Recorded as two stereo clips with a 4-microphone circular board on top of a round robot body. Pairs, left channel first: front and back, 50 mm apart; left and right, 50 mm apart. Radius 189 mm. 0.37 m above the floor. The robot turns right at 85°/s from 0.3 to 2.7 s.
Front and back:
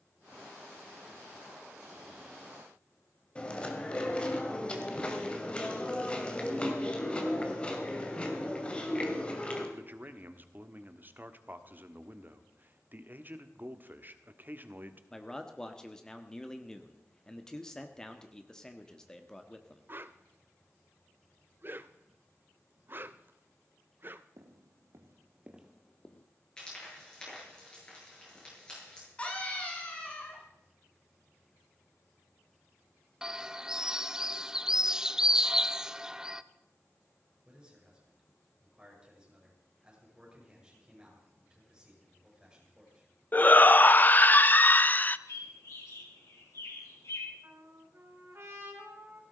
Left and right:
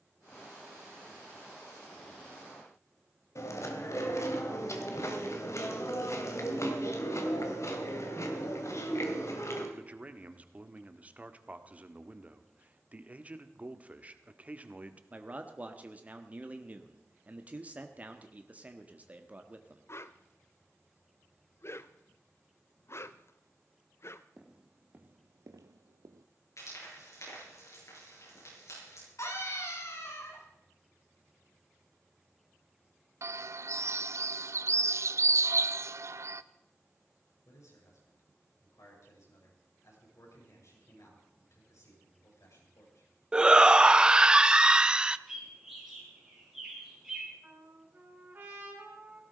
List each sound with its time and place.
3.4 s chewing: 70° left, 2.5 m
9.8 s a man speaking: 140° right, 1.6 m
15.1 s a man speaking: 65° right, 1.5 m
19.9 s a whoosh: 130° left, 0.5 m
24.4 s footsteps: 170° right, 1.4 m; by 26.2 s 65° right, 1.2 m
26.6 s frying: 75° left, 9.5 m
29.2 s a scream: 65° left, 5.5 m
33.2 s a bird: 105° right, 0.7 m
37.5 s a man speaking: 105° left, 7.5 m
43.3 s a shout: 25° right, 0.9 m
45.3 s a bird: 5° right, 7.5 m
47.4 s a trumpet: 140° right, 4.5 m